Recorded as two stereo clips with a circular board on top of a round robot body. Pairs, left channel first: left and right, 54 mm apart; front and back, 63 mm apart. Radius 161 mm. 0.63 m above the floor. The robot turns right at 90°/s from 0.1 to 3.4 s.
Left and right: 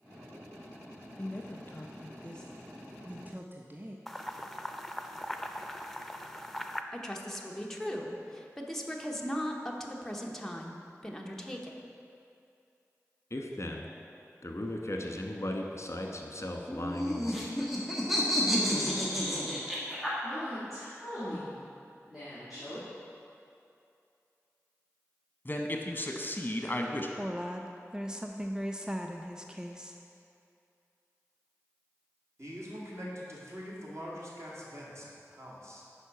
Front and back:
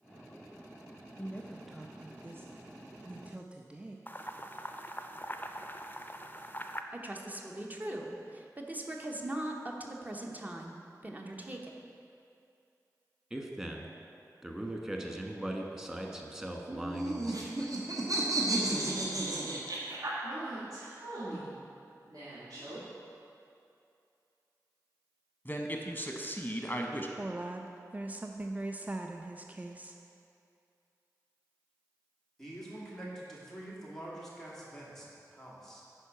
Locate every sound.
1.2 s a woman speaking: 45° left, 0.8 m; by 4.0 s 115° right, 0.8 m
4.1 s boiling: 5° left, 0.7 m
6.9 s a woman speaking: 160° left, 1.1 m
13.3 s a man speaking: 105° left, 1.1 m
16.7 s laughter: straight behind, 1.4 m
20.2 s a woman speaking: straight behind, 2.5 m
25.4 s a man speaking: 55° left, 0.9 m
27.2 s a woman speaking: 150° right, 0.6 m
32.4 s a man speaking: 80° right, 2 m